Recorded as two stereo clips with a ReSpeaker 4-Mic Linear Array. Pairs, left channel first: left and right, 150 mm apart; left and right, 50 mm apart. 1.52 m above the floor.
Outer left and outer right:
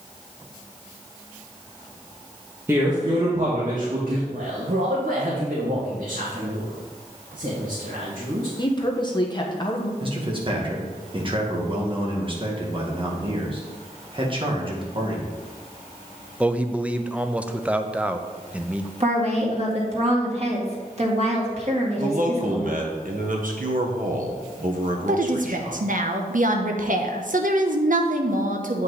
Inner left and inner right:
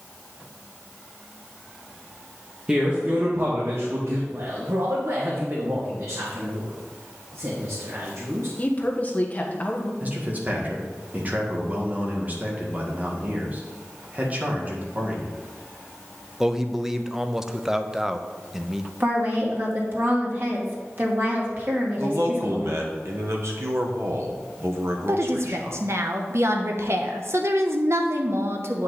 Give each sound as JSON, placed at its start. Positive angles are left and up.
{"t": 2.7, "sound": "a man speaking", "side_deg": -15, "distance_m": 1.6}
{"t": 4.3, "sound": "a man speaking", "side_deg": -75, "distance_m": 1.9}
{"t": 8.6, "sound": "a woman speaking", "side_deg": 30, "distance_m": 1.4}
{"t": 10.0, "sound": "a man speaking", "side_deg": -35, "distance_m": 1.8}
{"t": 16.4, "sound": "a man speaking", "side_deg": -10, "distance_m": 0.6}
{"t": 19.0, "sound": "a woman speaking", "side_deg": -45, "distance_m": 2.0}
{"t": 22.0, "sound": "a man speaking", "side_deg": -65, "distance_m": 1.4}
{"t": 25.1, "sound": "a woman speaking", "side_deg": -60, "distance_m": 1.0}